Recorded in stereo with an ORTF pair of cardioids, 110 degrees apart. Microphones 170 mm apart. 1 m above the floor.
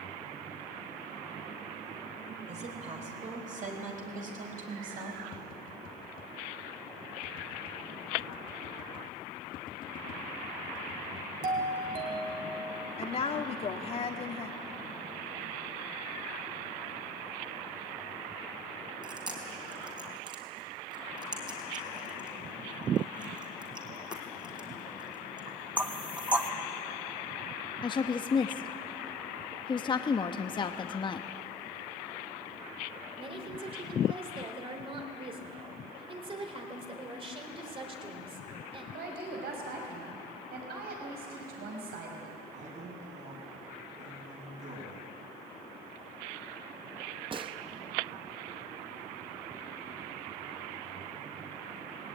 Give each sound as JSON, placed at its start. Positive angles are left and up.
{"t": 2.5, "sound": "a woman speaking", "azimuth_deg": -45, "distance_m": 4.0}
{"t": 5.3, "sound": "tapping", "azimuth_deg": 55, "distance_m": 1.7}
{"t": 11.4, "sound": "a doorbell", "azimuth_deg": -55, "distance_m": 3.0}
{"t": 13.0, "sound": "a woman speaking", "azimuth_deg": 35, "distance_m": 2.0}
{"t": 19.0, "sound": "chewing", "azimuth_deg": -25, "distance_m": 4.0}
{"t": 25.8, "sound": "knocking", "azimuth_deg": -10, "distance_m": 1.2}
{"t": 27.8, "sound": "a woman speaking", "azimuth_deg": 25, "distance_m": 1.0}
{"t": 33.2, "sound": "a woman speaking", "azimuth_deg": -35, "distance_m": 3.5}
{"t": 38.9, "sound": "a woman speaking", "azimuth_deg": -70, "distance_m": 6.0}
{"t": 42.5, "sound": "a man speaking", "azimuth_deg": -45, "distance_m": 7.0}
{"t": 47.3, "sound": "a gunshot", "azimuth_deg": -30, "distance_m": 0.7}